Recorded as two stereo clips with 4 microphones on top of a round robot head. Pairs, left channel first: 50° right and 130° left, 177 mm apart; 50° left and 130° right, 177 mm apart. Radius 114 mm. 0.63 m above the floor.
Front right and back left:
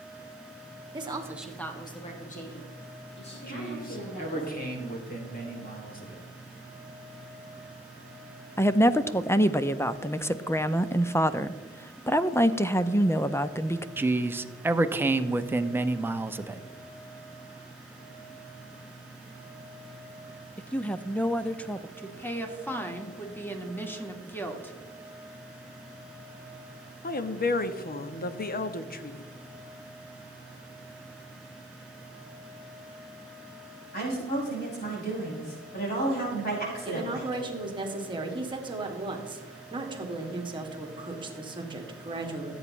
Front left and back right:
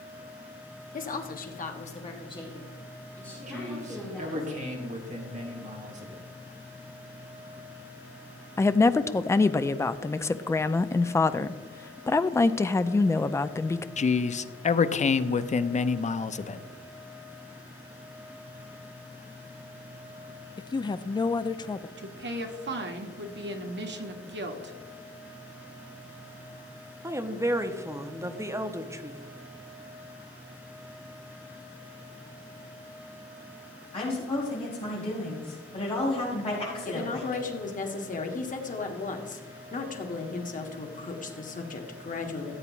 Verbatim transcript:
This also she thought was the work of James. James never came within many miles of it. I have never told anybody about them except Grandma and Father, but I would like to have you know about them because Jeeves ever came within many miles of it. If you have no other trouble, to pay a fine would be an admission of guilt. I am very fond of the elder tree. I'm supposing it's my doings, but it all happened by accident. An operation was necessary. He said so at once, not troubling himself to approach the subject gradually.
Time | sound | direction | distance
0.9 | a woman speaking | 75° left | 1.7 m
3.5 | a man speaking | 85° right | 2.5 m
8.6 | a woman speaking | straight ahead | 0.5 m
14.0 | a man speaking | 60° left | 0.7 m
20.6 | a woman speaking | 25° left | 0.5 m
22.0 | a woman speaking | 125° right | 1.5 m
27.0 | a woman speaking | 60° right | 0.8 m
33.9 | a woman speaking | 10° right | 5 m
36.9 | a woman speaking | 75° left | 1.7 m